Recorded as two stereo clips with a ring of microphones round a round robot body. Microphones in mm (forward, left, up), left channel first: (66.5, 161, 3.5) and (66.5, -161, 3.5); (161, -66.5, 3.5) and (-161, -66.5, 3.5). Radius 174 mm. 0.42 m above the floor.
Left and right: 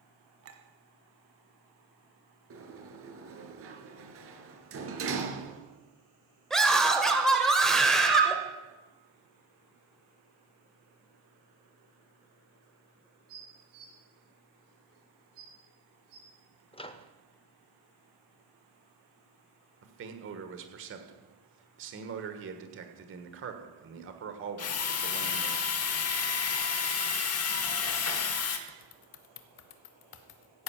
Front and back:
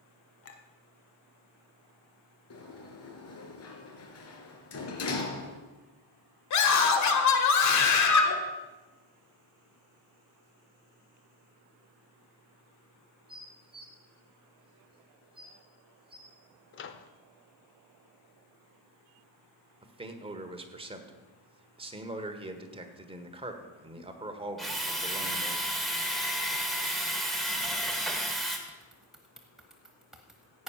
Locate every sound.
0.4 s a clink: 45° right, 1.7 m
2.5 s a sliding door: 45° right, 2.0 m
6.5 s a scream: straight ahead, 1.8 m
8.1 s a piano: 35° right, 7 m
13.3 s dishes clattering: 105° right, 4 m
16.7 s a microwave: 25° left, 0.6 m
19.8 s a man speaking: 115° right, 1.4 m
24.6 s a drill: 90° left, 1.1 m
28.7 s typing on a keyboard: 90° left, 0.8 m